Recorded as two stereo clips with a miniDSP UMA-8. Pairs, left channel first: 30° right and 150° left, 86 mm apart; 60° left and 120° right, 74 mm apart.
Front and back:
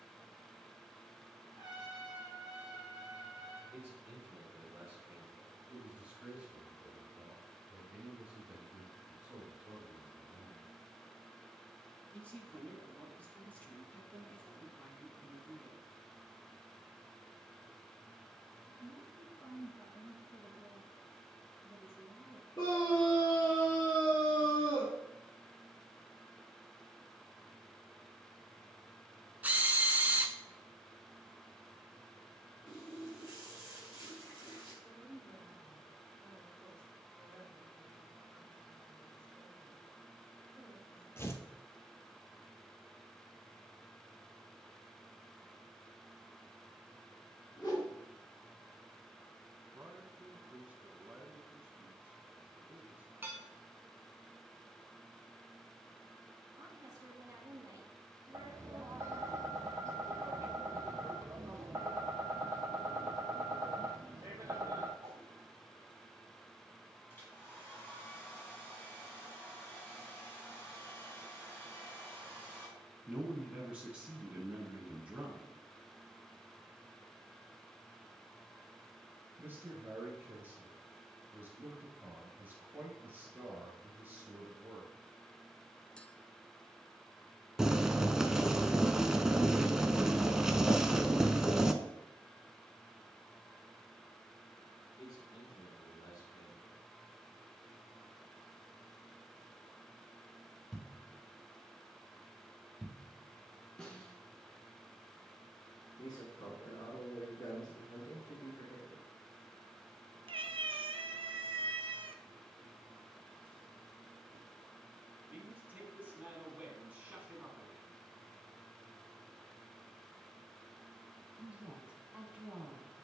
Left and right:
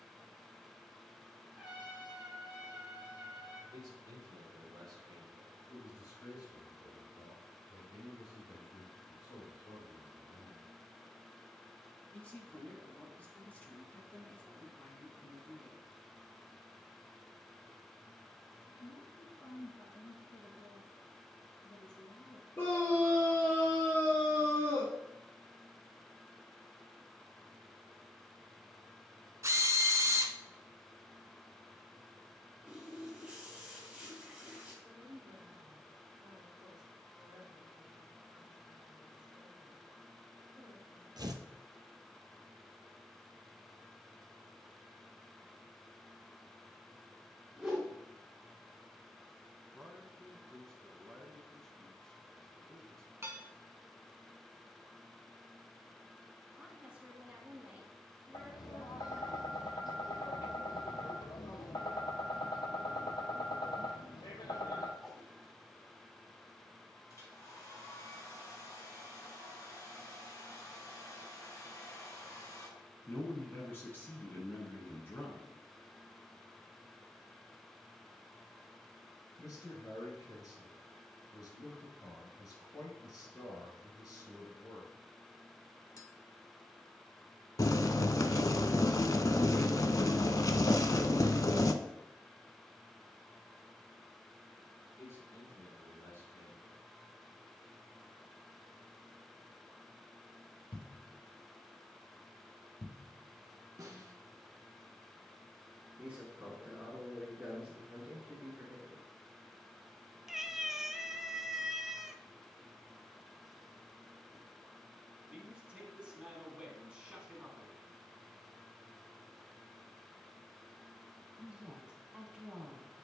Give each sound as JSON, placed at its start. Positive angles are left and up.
{"t": 1.6, "sound": "a trumpet", "azimuth_deg": -40, "distance_m": 3.5}
{"t": 3.7, "sound": "a man speaking", "azimuth_deg": -145, "distance_m": 2.5}
{"t": 5.7, "sound": "a man speaking", "azimuth_deg": 75, "distance_m": 2.5}
{"t": 12.1, "sound": "a man speaking", "azimuth_deg": 20, "distance_m": 1.6}
{"t": 18.7, "sound": "a woman speaking", "azimuth_deg": 30, "distance_m": 2.0}
{"t": 22.6, "sound": "a scream", "azimuth_deg": 5, "distance_m": 2.5}
{"t": 29.4, "sound": "a drill", "azimuth_deg": -145, "distance_m": 0.8}
{"t": 32.7, "sound": "a running tap", "azimuth_deg": -40, "distance_m": 3.5}
{"t": 34.8, "sound": "a woman speaking", "azimuth_deg": -105, "distance_m": 2.5}
{"t": 41.2, "sound": "tearing paper", "azimuth_deg": -90, "distance_m": 0.8}
{"t": 47.6, "sound": "a whoosh", "azimuth_deg": -40, "distance_m": 2.5}
{"t": 49.7, "sound": "a man speaking", "azimuth_deg": 130, "distance_m": 1.1}
{"t": 53.2, "sound": "dishes clattering", "azimuth_deg": -155, "distance_m": 1.1}
{"t": 56.6, "sound": "a woman speaking", "azimuth_deg": 175, "distance_m": 1.8}
{"t": 58.3, "sound": "tapping", "azimuth_deg": 95, "distance_m": 1.0}
{"t": 65.0, "sound": "a whoosh", "azimuth_deg": 150, "distance_m": 3.0}
{"t": 67.1, "sound": "a hair dryer", "azimuth_deg": 30, "distance_m": 1.9}
{"t": 73.1, "sound": "a man speaking", "azimuth_deg": 85, "distance_m": 1.4}
{"t": 79.4, "sound": "a man speaking", "azimuth_deg": 85, "distance_m": 2.0}
{"t": 86.0, "sound": "tapping", "azimuth_deg": 45, "distance_m": 0.6}
{"t": 87.6, "sound": "boiling", "azimuth_deg": 70, "distance_m": 0.5}
{"t": 95.0, "sound": "a man speaking", "azimuth_deg": 10, "distance_m": 3.5}
{"t": 100.7, "sound": "a thud", "azimuth_deg": 60, "distance_m": 1.7}
{"t": 103.8, "sound": "a snare drum", "azimuth_deg": -110, "distance_m": 1.5}
{"t": 106.0, "sound": "a man speaking", "azimuth_deg": -50, "distance_m": 2.5}
{"t": 110.3, "sound": "a cat meowing", "azimuth_deg": 155, "distance_m": 0.5}
{"t": 115.3, "sound": "a man speaking", "azimuth_deg": -170, "distance_m": 1.6}
{"t": 121.4, "sound": "a woman speaking", "azimuth_deg": -165, "distance_m": 1.0}